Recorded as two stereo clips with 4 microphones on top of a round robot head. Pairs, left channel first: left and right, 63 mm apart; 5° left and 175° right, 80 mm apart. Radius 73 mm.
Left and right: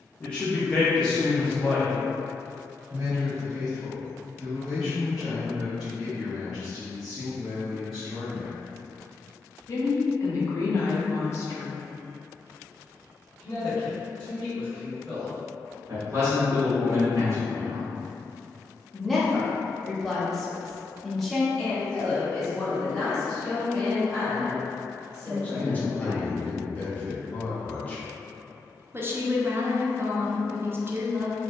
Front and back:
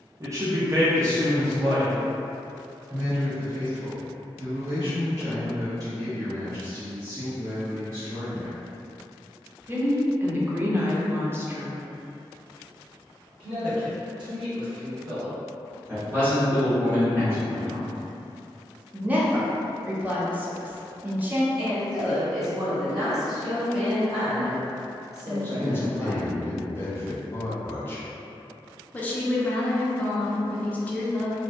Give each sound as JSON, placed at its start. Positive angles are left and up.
{"t": 0.2, "sound": "a man speaking", "azimuth_deg": 155, "distance_m": 0.5}
{"t": 2.9, "sound": "a man speaking", "azimuth_deg": -170, "distance_m": 0.8}
{"t": 9.7, "sound": "a woman speaking", "azimuth_deg": 125, "distance_m": 0.6}
{"t": 13.4, "sound": "a man speaking", "azimuth_deg": 165, "distance_m": 1.5}
{"t": 15.9, "sound": "a man speaking", "azimuth_deg": -120, "distance_m": 1.1}
{"t": 18.9, "sound": "a woman speaking", "azimuth_deg": 175, "distance_m": 0.6}
{"t": 21.6, "sound": "a woman speaking", "azimuth_deg": -175, "distance_m": 1.9}
{"t": 25.3, "sound": "a man speaking", "azimuth_deg": 45, "distance_m": 0.7}
{"t": 28.9, "sound": "a woman speaking", "azimuth_deg": -60, "distance_m": 0.5}